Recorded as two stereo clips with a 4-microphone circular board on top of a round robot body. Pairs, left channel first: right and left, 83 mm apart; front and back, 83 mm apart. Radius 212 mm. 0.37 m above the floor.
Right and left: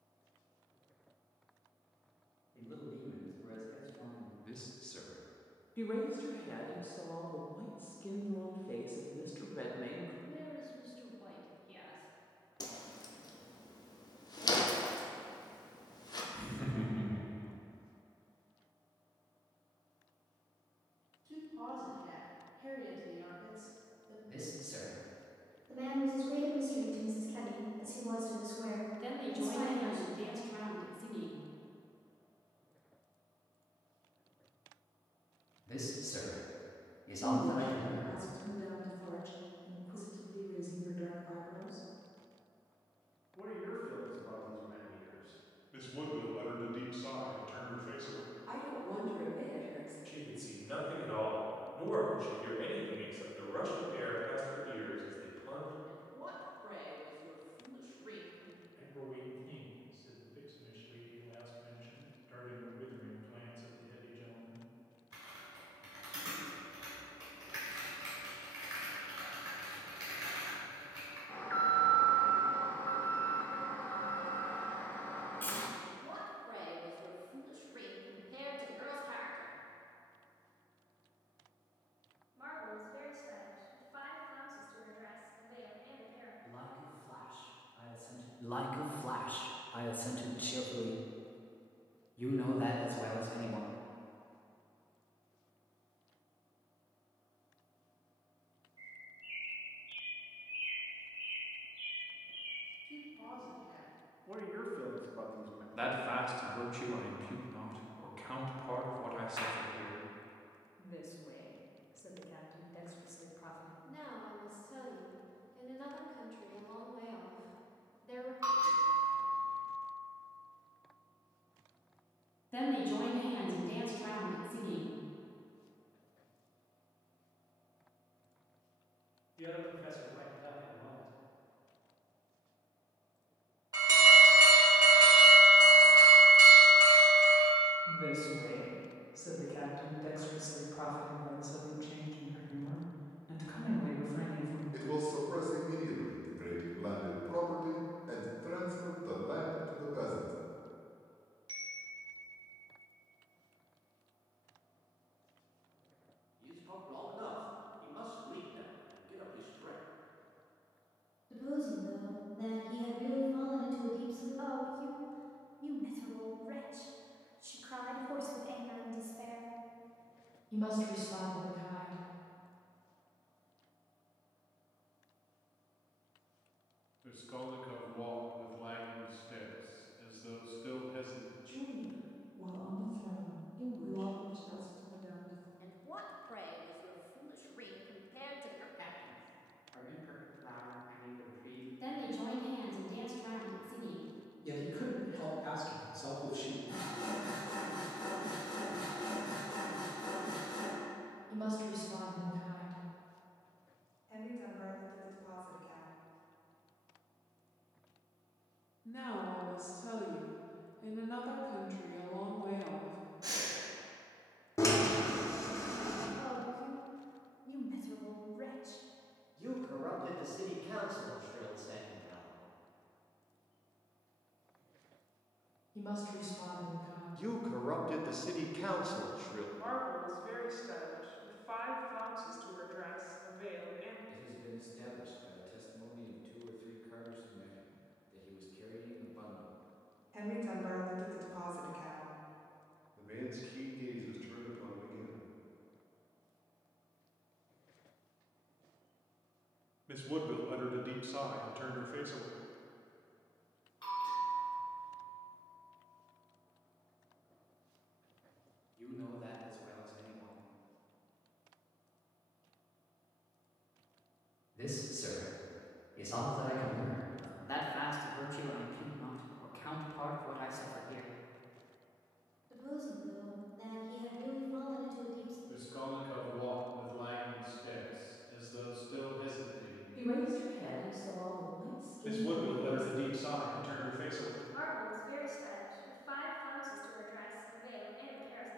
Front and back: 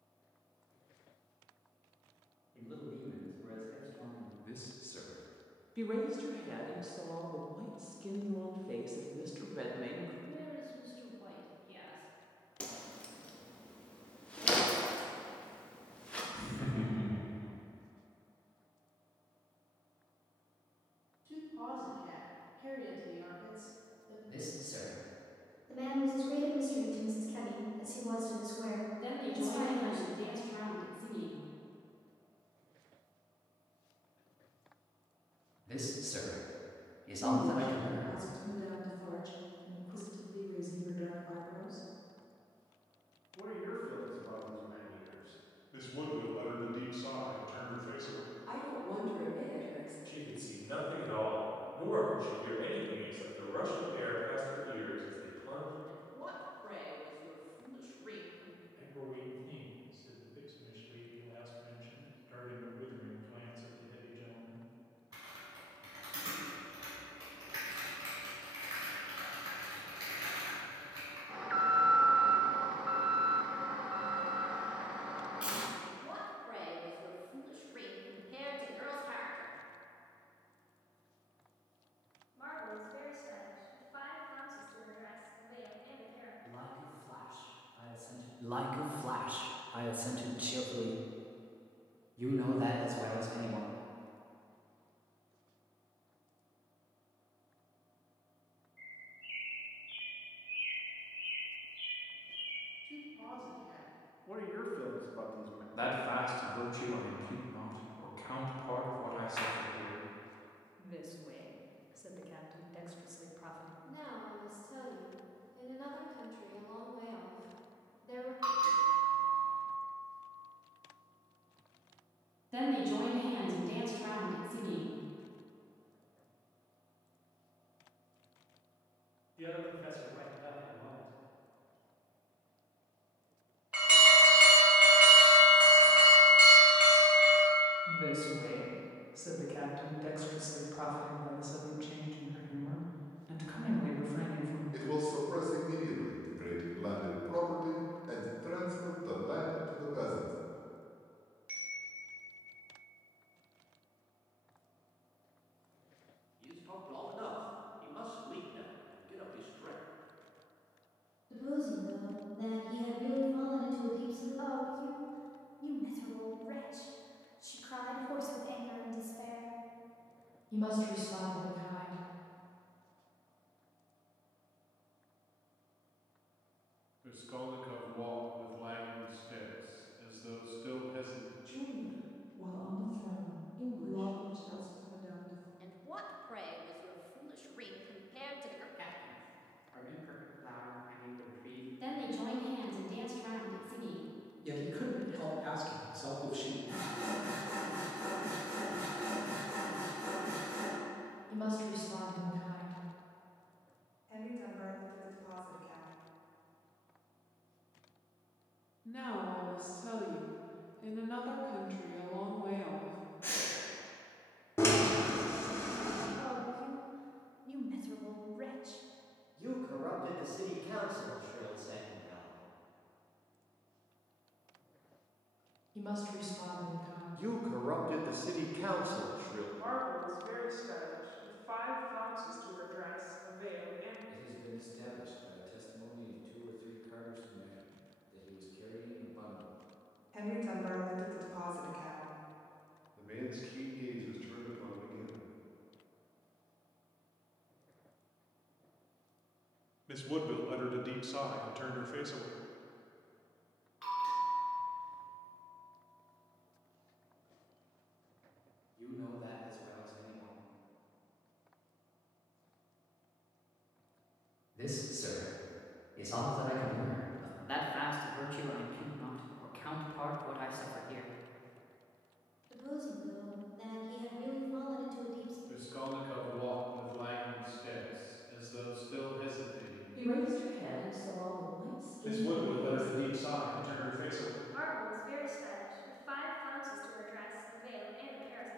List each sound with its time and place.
2.5 s a man speaking: 70° right, 1.6 m; by 4.3 s 65° right, 2.5 m
4.4 s a man speaking: 20° right, 0.9 m
5.8 s a woman speaking: 110° right, 0.8 m
10.3 s a woman speaking: 30° right, 1.4 m
12.6 s a whoosh: 75° right, 0.7 m
16.3 s laughter: 35° right, 1.0 m
21.2 s a woman speaking: 120° left, 1.9 m
24.3 s a man speaking: 5° left, 1.8 m
25.7 s a woman speaking: 95° left, 1.5 m
29.0 s a woman speaking: straight ahead, 1.4 m
35.7 s a man speaking: 95° right, 1.3 m
37.2 s a woman speaking: 30° right, 1.7 m
43.4 s a man speaking: 15° right, 1.5 m
45.7 s a man speaking: 15° right, 1.4 m
48.5 s a woman speaking: 80° left, 1.6 m
50.0 s a man speaking: straight ahead, 1.9 m
55.9 s a woman speaking: 100° left, 1.6 m
58.8 s a man speaking: 35° right, 2.0 m
65.1 s typing on a keyboard: 135° left, 0.7 m
71.3 s an alarm: 115° right, 0.7 m
75.8 s a woman speaking: 105° left, 1.3 m
82.4 s a woman speaking: 45° left, 1.5 m
86.4 s a man speaking: 20° right, 1.9 m
88.4 s a man speaking: 130° right, 0.8 m
92.2 s a man speaking: 145° right, 0.9 m
98.8 s a bird: 80° left, 1.6 m
102.8 s a woman speaking: 90° right, 1.7 m
104.3 s a man speaking: 50° left, 0.9 m
105.8 s a man speaking: 10° left, 1.0 m
109.4 s a clap: 80° left, 1.4 m
110.8 s a woman speaking: 100° right, 1.0 m
113.8 s a woman speaking: 10° right, 1.7 m
118.4 s a bell: 135° left, 1.2 m
122.5 s a woman speaking: 130° right, 1.1 m
129.4 s a man speaking: 60° right, 1.8 m
133.7 s an alarm: 105° left, 1.4 m
137.9 s a woman speaking: 85° right, 1.5 m
144.7 s a man speaking: 105° left, 1.5 m
151.5 s a chime: 105° left, 0.7 m
156.4 s a man speaking: 105° left, 1.2 m
161.3 s a woman speaking: 30° right, 1.7 m
164.4 s a woman speaking: 40° left, 1.1 m
170.5 s a woman speaking: 10° right, 1.4 m
177.0 s a man speaking: 140° right, 1.1 m
181.4 s a woman speaking: 100° left, 1.6 m
183.6 s a woman speaking: 60° left, 0.9 m
185.6 s a woman speaking: 75° right, 0.8 m
188.8 s a man speaking: 60° right, 1.3 m
191.8 s a woman speaking: 100° right, 1.3 m
194.4 s a man speaking: 90° right, 1.9 m
196.7 s sawing: 70° right, 1.1 m
201.3 s a woman speaking: 70° left, 1.5 m
204.1 s a woman speaking: 55° right, 2.0 m
208.8 s a woman speaking: 60° right, 0.8 m
213.2 s breathing: 60° left, 0.8 m
214.6 s a drill: 50° right, 0.8 m
216.2 s a woman speaking: 105° right, 0.9 m
219.4 s a man speaking: 120° left, 1.2 m
225.8 s a woman speaking: 90° right, 0.9 m
227.2 s a man speaking: 165° right, 0.8 m
229.6 s a woman speaking: 160° left, 1.1 m
234.1 s a man speaking: 15° right, 1.9 m
240.1 s a woman speaking: 100° left, 1.2 m
243.0 s a man speaking: 115° left, 1.2 m
249.9 s a man speaking: 100° left, 0.8 m
253.8 s a bell: 85° right, 1.9 m
258.8 s a man speaking: 5° right, 1.4 m
264.6 s a man speaking: 45° right, 1.6 m
267.5 s a man speaking: 65° right, 1.0 m
272.5 s a woman speaking: 100° left, 1.5 m
275.5 s a man speaking: 70° right, 1.8 m
279.9 s a woman speaking: 20° right, 1.9 m
282.0 s a man speaking: 15° right, 1.0 m
284.5 s a woman speaking: 100° right, 1.4 m